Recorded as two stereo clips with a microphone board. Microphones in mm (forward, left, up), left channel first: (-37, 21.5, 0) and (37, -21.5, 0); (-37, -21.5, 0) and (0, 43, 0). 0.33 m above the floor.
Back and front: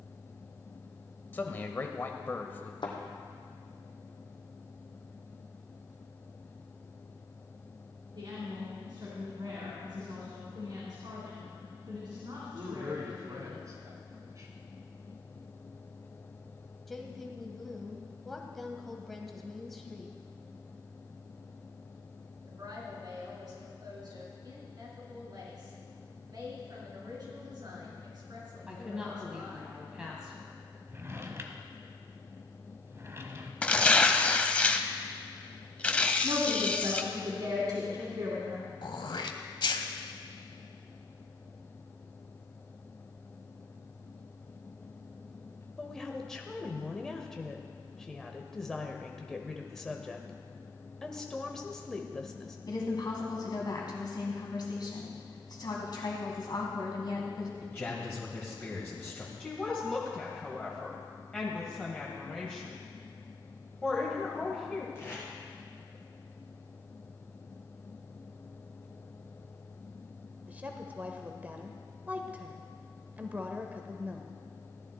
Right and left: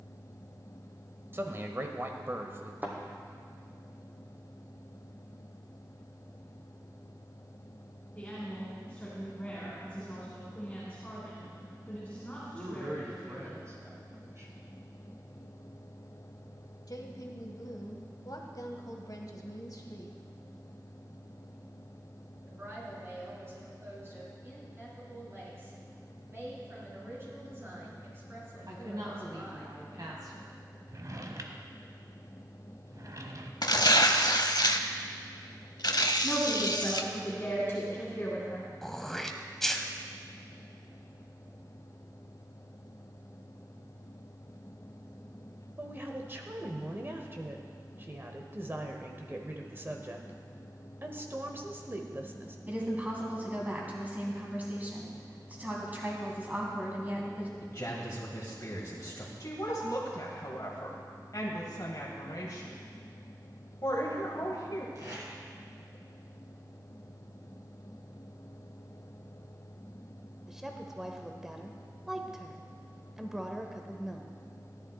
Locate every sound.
1.3 s a man speaking: 95° left, 1.1 m
2.8 s a thud: 125° left, 2 m
8.2 s a woman speaking: 45° right, 3 m
12.5 s a man speaking: 15° left, 3.5 m
16.9 s a woman speaking: 120° right, 1.5 m
22.4 s a woman speaking: 5° left, 4.5 m
28.7 s a woman speaking: 50° left, 2.5 m
30.9 s a drawer: 25° left, 0.9 m
33.6 s tearing paper: 135° right, 0.7 m
36.2 s a woman speaking: 55° right, 2.5 m
38.8 s throat clearing: 155° left, 0.8 m
45.8 s a woman speaking: 70° left, 1.1 m
52.7 s a woman speaking: 125° left, 2.5 m
57.6 s a man speaking: 155° right, 2 m
59.4 s a woman speaking: 135° right, 1.8 m
65.0 s tape being pulled: 95° left, 4.5 m
70.5 s a woman speaking: 10° right, 0.8 m